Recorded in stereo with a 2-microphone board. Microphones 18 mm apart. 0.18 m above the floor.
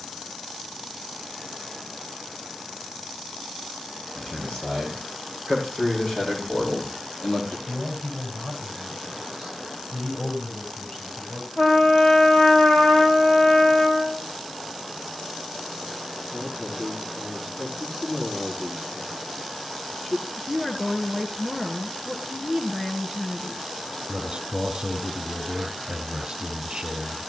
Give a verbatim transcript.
Turn aside, crept through the shuttered portal, and looked at more people not in the older locations. If you are going away tomorrow, what do you mean by an eternity? Let us cross over the river and rest in the shade.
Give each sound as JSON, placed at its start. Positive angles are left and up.
{"t": 4.2, "sound": "a man speaking", "side_deg": 80, "distance_m": 8.0}
{"t": 7.7, "sound": "a man speaking", "side_deg": 45, "distance_m": 5.5}
{"t": 11.6, "sound": "a trumpet", "side_deg": 70, "distance_m": 3.5}
{"t": 16.3, "sound": "a man speaking", "side_deg": 55, "distance_m": 3.5}
{"t": 20.4, "sound": "a woman speaking", "side_deg": 20, "distance_m": 2.5}
{"t": 24.1, "sound": "a man speaking", "side_deg": -40, "distance_m": 1.4}